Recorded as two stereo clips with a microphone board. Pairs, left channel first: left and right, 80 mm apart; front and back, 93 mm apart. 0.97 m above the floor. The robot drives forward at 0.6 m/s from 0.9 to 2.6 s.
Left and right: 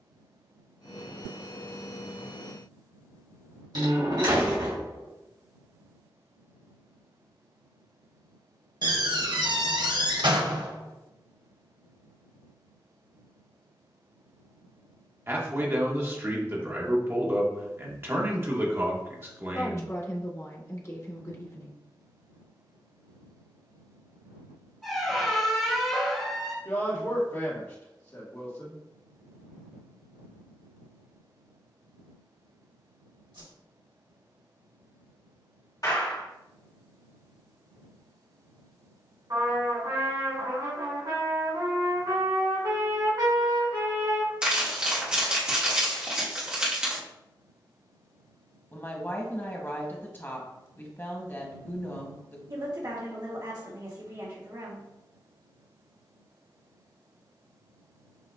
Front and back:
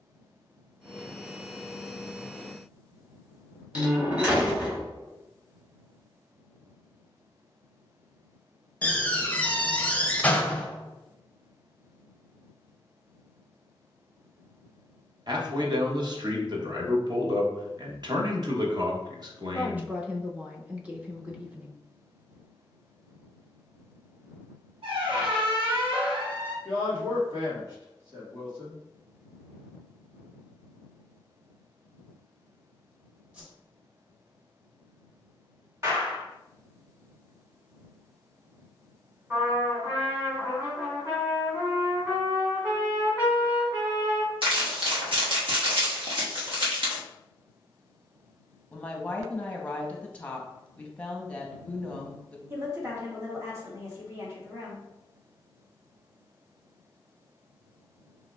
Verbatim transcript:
Halfway down the street, the driver pulled up and, turning to Lecoq, exclaimed, Lawrence brought him the wine and gave him good evening. Judge, we're finished, said Wilson. When my wife and I arrived at the top, we found that Gounod... The he looked about him a little absently as he re-entered the room.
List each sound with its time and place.
3.7 s a door slam: 105° right, 1.9 m
8.8 s a door slam: 70° right, 0.6 m
15.3 s a man speaking: 145° right, 1.0 m
19.6 s a woman speaking: 115° left, 0.7 m
24.8 s a squeak: straight behind, 1.4 m
26.6 s a man speaking: 140° left, 1.8 m
33.3 s a whoosh: 100° right, 1.5 m
35.8 s a clap: 125° left, 1.9 m
39.3 s a trumpet: 115° right, 1.9 m
44.4 s crumpling: 165° right, 1.4 m
48.7 s a woman speaking: 65° left, 0.8 m
52.5 s a woman speaking: 120° right, 1.6 m